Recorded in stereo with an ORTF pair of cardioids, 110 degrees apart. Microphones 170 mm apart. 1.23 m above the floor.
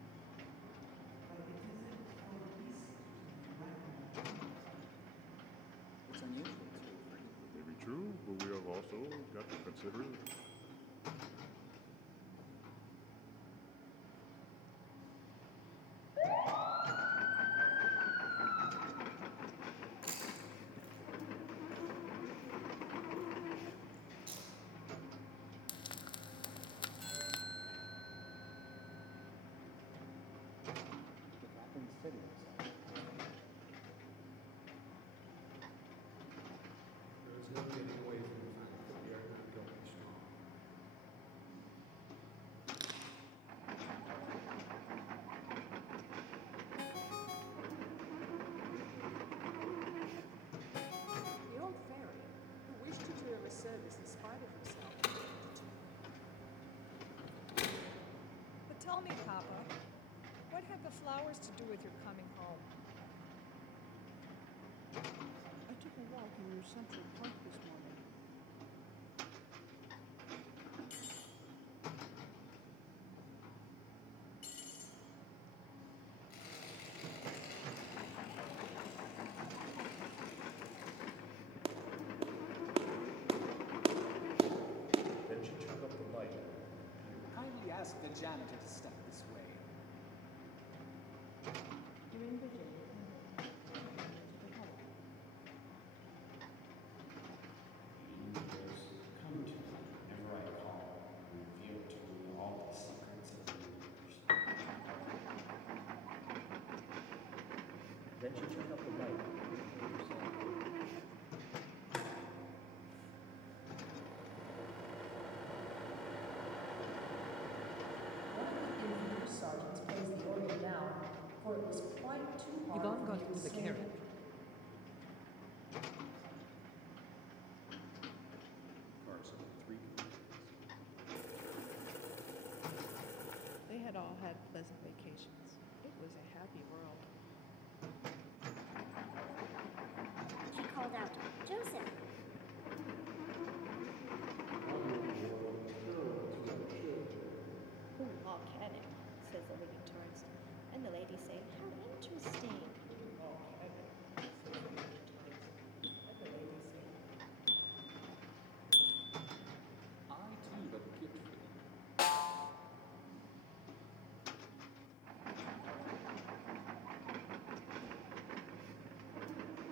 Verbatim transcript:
It's unusual, too. Maybe true, but we have also got to consider no getting away from the fact that we are not going strong. The old fairy, who wished to do him a service in spite of himself, but tell me, Papa, what have the flowers to do with your coming home? I took a walk in your Central Park this morning. Then she took up the light. Kindly ask the janitor to step this way. You're in Virginia. Then she turned up the light. One of the infantry sergeants plays the organ now, for it was quite too hard. Yvonne got into the carriage. Carson, three companions. They had all had pleasant vacations. It was a happy world. She called out, Joseph. Oh, volcanic, says the living tourist. And the lady say, how interesting. Volcanic, says the living tourist. And the lady say, I too have a gift for them.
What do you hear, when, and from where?
1.3 s a man speaking: 15° right, 7 m
6.1 s a man speaking: 20° left, 2.5 m
7.4 s a man speaking: straight ahead, 0.9 m
10.3 s a bicycle bell: 50° right, 6 m
16.2 s a siren: 70° left, 4.5 m
20.0 s chewing: 30° right, 7.5 m
25.7 s frying: 30° left, 0.7 m
27.0 s a bell: straight ahead, 0.9 m
31.4 s a man speaking: 25° right, 1.7 m
37.2 s a man speaking: 55° right, 6 m
42.7 s crushing: 25° right, 3.5 m
46.8 s a ringtone: 65° left, 1.3 m
51.5 s a man speaking: 20° right, 2.5 m
54.6 s a door slam: 70° left, 2.5 m
58.7 s a woman speaking: 55° left, 0.7 m
65.7 s a woman speaking: 50° right, 1.3 m
70.9 s cutlery clinking: 50° left, 4 m
76.3 s tearing paper: 65° left, 8.5 m
81.7 s a clap: 35° right, 2.5 m
85.2 s a man speaking: 5° right, 6.5 m
87.3 s a man speaking: 20° left, 3 m
92.1 s a woman speaking: 45° left, 2.5 m
97.9 s a man speaking: 45° left, 8 m
104.3 s a piano: 40° left, 0.9 m
108.2 s a man speaking: 5° right, 2.5 m
111.9 s boiling: straight ahead, 5 m
118.3 s a woman speaking: 30° right, 7.5 m
122.7 s a man speaking: straight ahead, 1.1 m
128.9 s a man speaking: 65° right, 3 m
131.2 s boiling: 15° left, 3 m
133.7 s a woman speaking: 45° left, 1.3 m
140.5 s a woman speaking: 10° right, 3 m
144.6 s a man speaking: 60° right, 4 m
148.0 s a woman speaking: 40° right, 2 m
152.9 s a woman speaking: 40° right, 5.5 m
155.8 s a bell: 20° left, 1.2 m
160.1 s a man speaking: 30° right, 3 m
162.0 s a snare drum: 65° left, 1.2 m
167.8 s a gunshot: 15° right, 1.9 m